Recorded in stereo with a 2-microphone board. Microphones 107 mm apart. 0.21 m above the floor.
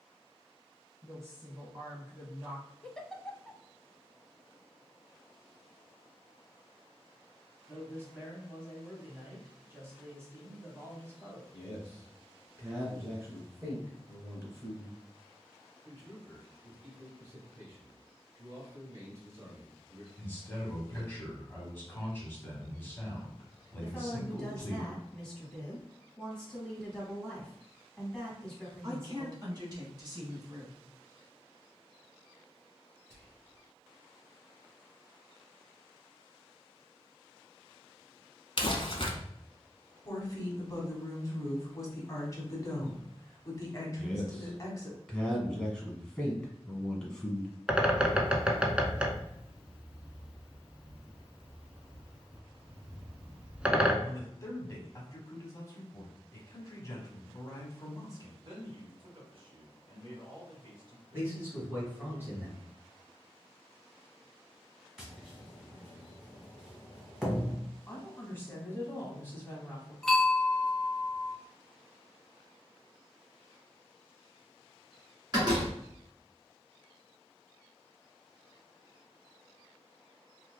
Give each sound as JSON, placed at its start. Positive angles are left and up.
{"t": 1.0, "sound": "a woman speaking", "side_deg": -30, "distance_m": 1.1}
{"t": 2.8, "sound": "a giggle", "side_deg": 5, "distance_m": 0.5}
{"t": 7.7, "sound": "a man speaking", "side_deg": -25, "distance_m": 1.8}
{"t": 11.5, "sound": "a man speaking", "side_deg": -25, "distance_m": 2.0}
{"t": 15.8, "sound": "a man speaking", "side_deg": -25, "distance_m": 2.0}
{"t": 20.2, "sound": "a man speaking", "side_deg": 20, "distance_m": 1.3}
{"t": 23.8, "sound": "a woman speaking", "side_deg": 5, "distance_m": 1.7}
{"t": 28.8, "sound": "a woman speaking", "side_deg": -40, "distance_m": 1.2}
{"t": 33.1, "sound": "whispering", "side_deg": -30, "distance_m": 1.5}
{"t": 38.6, "sound": "crumpling", "side_deg": 50, "distance_m": 0.7}
{"t": 40.0, "sound": "a woman speaking", "side_deg": 30, "distance_m": 1.3}
{"t": 44.0, "sound": "a man speaking", "side_deg": 5, "distance_m": 1.4}
{"t": 47.7, "sound": "a bird", "side_deg": -10, "distance_m": 0.6}
{"t": 54.0, "sound": "a man speaking", "side_deg": 30, "distance_m": 1.2}
{"t": 58.4, "sound": "a man speaking", "side_deg": -50, "distance_m": 1.7}
{"t": 61.1, "sound": "a man speaking", "side_deg": -20, "distance_m": 1.8}
{"t": 65.0, "sound": "tapping", "side_deg": -5, "distance_m": 1.6}
{"t": 67.9, "sound": "a woman speaking", "side_deg": 20, "distance_m": 1.3}
{"t": 70.0, "sound": "a bell", "side_deg": 5, "distance_m": 1.4}
{"t": 75.3, "sound": "a door slam", "side_deg": -40, "distance_m": 1.9}